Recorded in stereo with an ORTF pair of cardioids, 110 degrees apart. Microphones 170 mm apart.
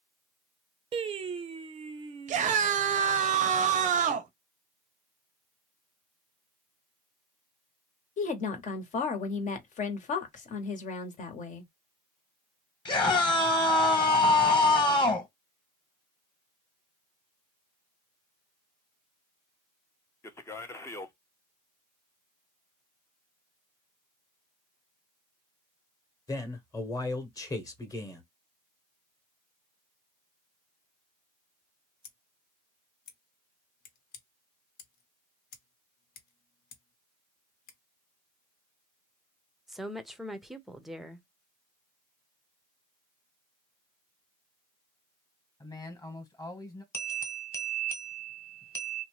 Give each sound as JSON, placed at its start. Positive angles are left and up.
{"t": 0.9, "sound": "singing", "azimuth_deg": -35, "distance_m": 0.5}
{"t": 2.3, "sound": "a scream", "azimuth_deg": -50, "distance_m": 0.7}
{"t": 8.2, "sound": "a woman speaking", "azimuth_deg": 50, "distance_m": 1.0}
{"t": 12.8, "sound": "a scream", "azimuth_deg": 20, "distance_m": 1.3}
{"t": 20.2, "sound": "a man speaking", "azimuth_deg": 15, "distance_m": 0.7}
{"t": 26.3, "sound": "a man speaking", "azimuth_deg": 20, "distance_m": 1.1}
{"t": 32.0, "sound": "scissors", "azimuth_deg": 70, "distance_m": 1.0}
{"t": 39.7, "sound": "a woman speaking", "azimuth_deg": 0, "distance_m": 0.7}
{"t": 45.6, "sound": "a man speaking", "azimuth_deg": 20, "distance_m": 1.3}
{"t": 46.9, "sound": "a bell", "azimuth_deg": 15, "distance_m": 1.2}